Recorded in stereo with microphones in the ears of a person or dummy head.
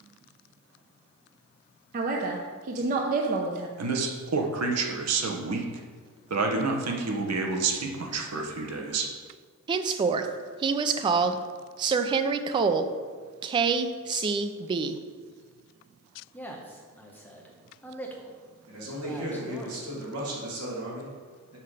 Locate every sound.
1.9 s a man speaking: 45° right (ahead or behind), 0.7 m
3.8 s a man speaking: 85° right, 1.1 m
9.7 s a woman speaking: 25° right (ahead or behind), 0.5 m
16.3 s a man speaking: 10° left (ahead or behind), 0.9 m
18.7 s a man speaking: 80° right, 2.5 m